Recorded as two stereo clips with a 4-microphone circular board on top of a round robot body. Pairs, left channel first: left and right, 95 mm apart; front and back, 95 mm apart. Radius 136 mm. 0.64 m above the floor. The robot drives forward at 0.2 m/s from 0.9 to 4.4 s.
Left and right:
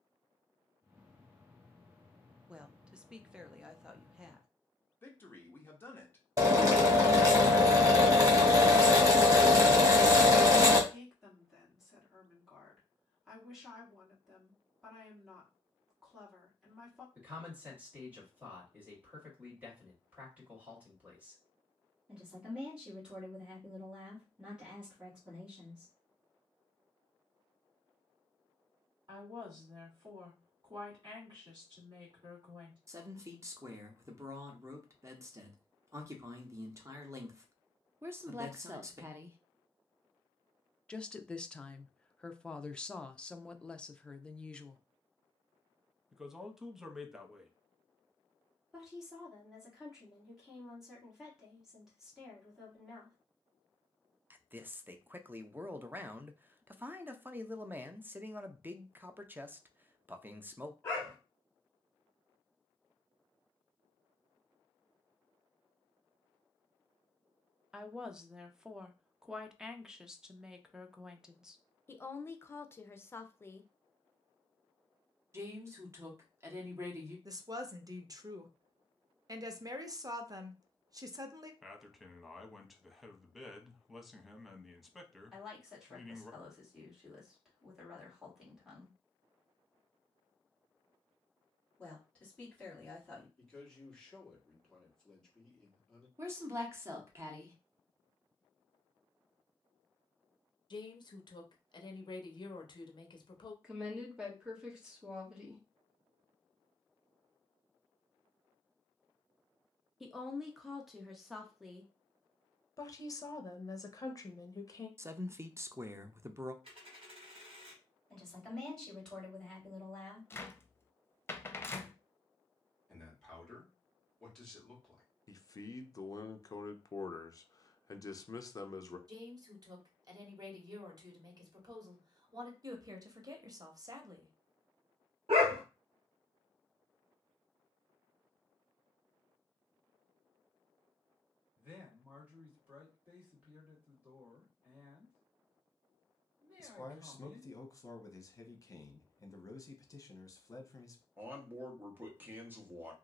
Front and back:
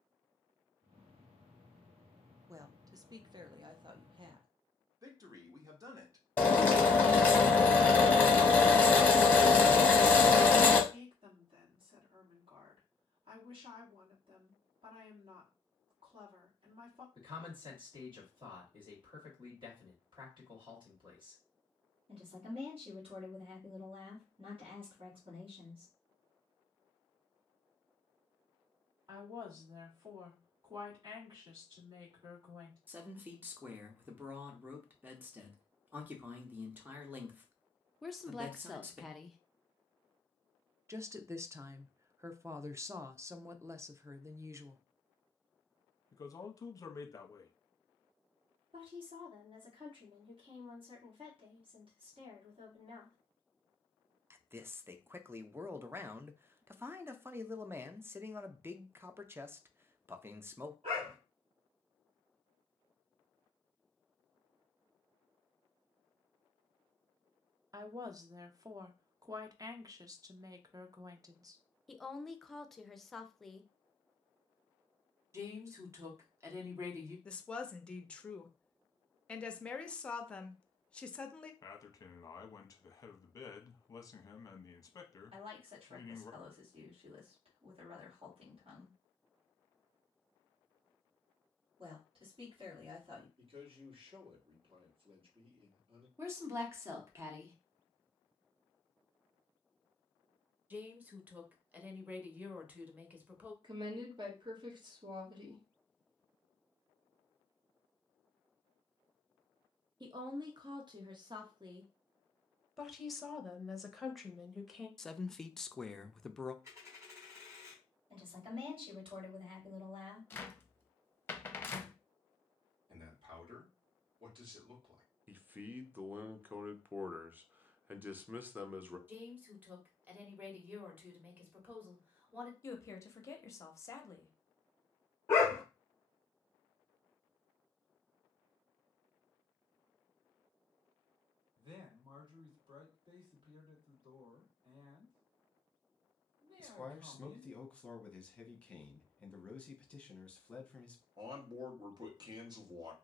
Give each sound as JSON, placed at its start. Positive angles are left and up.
{"t": 2.5, "sound": "a woman speaking", "azimuth_deg": -160, "distance_m": 0.5}
{"t": 5.0, "sound": "a man speaking", "azimuth_deg": 150, "distance_m": 1.1}
{"t": 6.4, "sound": "a drill", "azimuth_deg": -65, "distance_m": 1.4}
{"t": 10.9, "sound": "a woman speaking", "azimuth_deg": -175, "distance_m": 1.9}
{"t": 17.1, "sound": "a man speaking", "azimuth_deg": -160, "distance_m": 2.0}
{"t": 22.1, "sound": "a woman speaking", "azimuth_deg": -170, "distance_m": 1.6}
{"t": 29.1, "sound": "a woman speaking", "azimuth_deg": -135, "distance_m": 2.0}
{"t": 32.9, "sound": "a man speaking", "azimuth_deg": -120, "distance_m": 1.0}
{"t": 38.0, "sound": "a woman speaking", "azimuth_deg": -90, "distance_m": 0.5}
{"t": 40.9, "sound": "a woman speaking", "azimuth_deg": 160, "distance_m": 0.5}
{"t": 46.1, "sound": "a man speaking", "azimuth_deg": -10, "distance_m": 0.8}
{"t": 48.7, "sound": "a woman speaking", "azimuth_deg": -175, "distance_m": 1.9}
{"t": 54.3, "sound": "a man speaking", "azimuth_deg": -140, "distance_m": 0.6}
{"t": 60.8, "sound": "a dog barking", "azimuth_deg": 160, "distance_m": 1.4}
{"t": 67.7, "sound": "a woman speaking", "azimuth_deg": -170, "distance_m": 0.7}
{"t": 71.9, "sound": "a woman speaking", "azimuth_deg": 85, "distance_m": 0.6}
{"t": 75.3, "sound": "a woman speaking", "azimuth_deg": -135, "distance_m": 1.3}
{"t": 77.2, "sound": "a woman speaking", "azimuth_deg": -75, "distance_m": 0.7}
{"t": 81.6, "sound": "a man speaking", "azimuth_deg": -5, "distance_m": 0.8}
{"t": 85.3, "sound": "a woman speaking", "azimuth_deg": -175, "distance_m": 1.7}
{"t": 91.8, "sound": "a woman speaking", "azimuth_deg": 165, "distance_m": 2.0}
{"t": 93.4, "sound": "a man speaking", "azimuth_deg": 170, "distance_m": 1.5}
{"t": 96.2, "sound": "a woman speaking", "azimuth_deg": -135, "distance_m": 1.3}
{"t": 100.7, "sound": "a woman speaking", "azimuth_deg": 110, "distance_m": 0.9}
{"t": 103.6, "sound": "a woman speaking", "azimuth_deg": -170, "distance_m": 1.2}
{"t": 110.0, "sound": "a woman speaking", "azimuth_deg": 180, "distance_m": 0.6}
{"t": 112.8, "sound": "a woman speaking", "azimuth_deg": 90, "distance_m": 0.8}
{"t": 115.0, "sound": "a man speaking", "azimuth_deg": -80, "distance_m": 0.5}
{"t": 116.6, "sound": "a dropped coin", "azimuth_deg": -115, "distance_m": 1.0}
{"t": 118.1, "sound": "a woman speaking", "azimuth_deg": 175, "distance_m": 2.0}
{"t": 120.3, "sound": "a cupboard door", "azimuth_deg": 50, "distance_m": 0.7}
{"t": 122.9, "sound": "a man speaking", "azimuth_deg": 175, "distance_m": 1.7}
{"t": 125.3, "sound": "a man speaking", "azimuth_deg": 120, "distance_m": 0.6}
{"t": 129.1, "sound": "a woman speaking", "azimuth_deg": -115, "distance_m": 1.4}
{"t": 132.6, "sound": "a woman speaking", "azimuth_deg": -50, "distance_m": 0.8}
{"t": 135.3, "sound": "a dog barking", "azimuth_deg": -65, "distance_m": 0.6}
{"t": 141.6, "sound": "a man speaking", "azimuth_deg": -160, "distance_m": 2.0}
{"t": 146.6, "sound": "a man speaking", "azimuth_deg": 70, "distance_m": 0.8}
{"t": 151.2, "sound": "a man speaking", "azimuth_deg": -155, "distance_m": 1.2}